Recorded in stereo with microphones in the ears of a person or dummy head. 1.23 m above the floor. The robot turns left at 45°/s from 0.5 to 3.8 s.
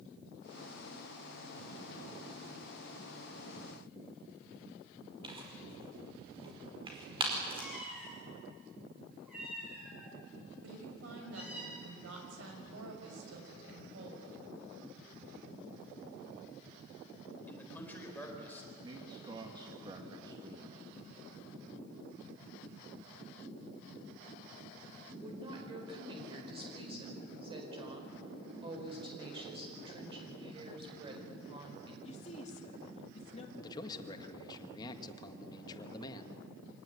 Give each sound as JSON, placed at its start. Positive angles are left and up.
{"t": 5.2, "sound": "tearing paper", "side_deg": -25, "distance_m": 4.5}
{"t": 7.6, "sound": "a cat meowing", "side_deg": -5, "distance_m": 7.0}
{"t": 10.6, "sound": "a woman speaking", "side_deg": -80, "distance_m": 6.5}
{"t": 17.5, "sound": "a man speaking", "side_deg": 10, "distance_m": 4.5}
{"t": 18.8, "sound": "a man speaking", "side_deg": -25, "distance_m": 1.8}
{"t": 25.2, "sound": "a woman speaking", "side_deg": -30, "distance_m": 5.0}
{"t": 32.0, "sound": "a woman speaking", "side_deg": 35, "distance_m": 2.5}
{"t": 33.6, "sound": "a man speaking", "side_deg": 25, "distance_m": 2.0}